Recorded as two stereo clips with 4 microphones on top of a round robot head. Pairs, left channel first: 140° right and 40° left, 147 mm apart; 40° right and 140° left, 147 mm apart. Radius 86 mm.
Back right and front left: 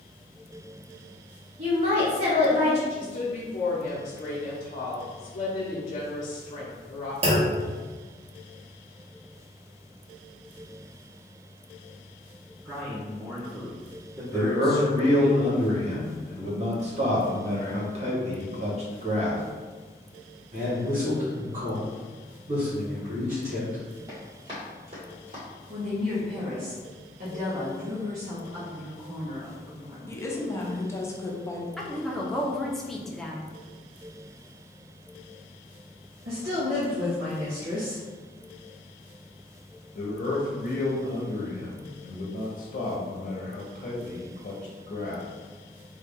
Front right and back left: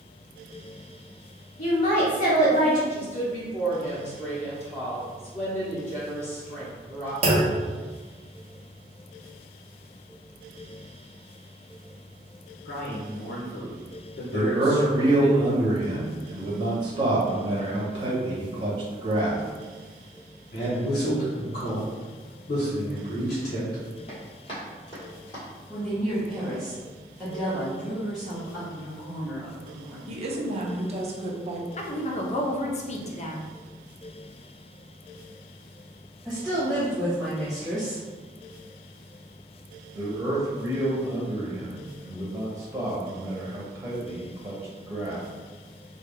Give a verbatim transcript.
You might settle it by... She stood before him, straight and tall, splendid in generous strength. Her offer... Crying mournfully. The earth reeled under him and would not stop, no matter how tightly he clutched the grab. Anne whistled and called, listening for each tip. When they neared Paris, Adela drew herself up in a corner of the lawn. He is a man who does good by... I can have a low word speak to them. I still lived with my mistress. The earth reeled under him and would not stop, no matter how tightly he clutched the grass.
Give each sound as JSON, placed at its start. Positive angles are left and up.
{"t": 1.6, "sound": "a woman speaking", "azimuth_deg": -5, "distance_m": 1.7}
{"t": 2.9, "sound": "a woman speaking", "azimuth_deg": -120, "distance_m": 0.8}
{"t": 7.2, "sound": "a clunk", "azimuth_deg": 90, "distance_m": 0.7}
{"t": 12.7, "sound": "a man speaking", "azimuth_deg": -30, "distance_m": 0.8}
{"t": 14.3, "sound": "a man speaking", "azimuth_deg": 80, "distance_m": 1.1}
{"t": 20.5, "sound": "a man speaking", "azimuth_deg": 0, "distance_m": 1.1}
{"t": 24.1, "sound": "running footsteps", "azimuth_deg": -20, "distance_m": 1.5}
{"t": 25.7, "sound": "a woman speaking", "azimuth_deg": 45, "distance_m": 1.1}
{"t": 30.1, "sound": "a woman speaking", "azimuth_deg": 160, "distance_m": 0.7}
{"t": 31.8, "sound": "a woman speaking", "azimuth_deg": -55, "distance_m": 0.6}
{"t": 36.2, "sound": "a woman speaking", "azimuth_deg": 45, "distance_m": 0.9}
{"t": 40.0, "sound": "a man speaking", "azimuth_deg": -150, "distance_m": 0.9}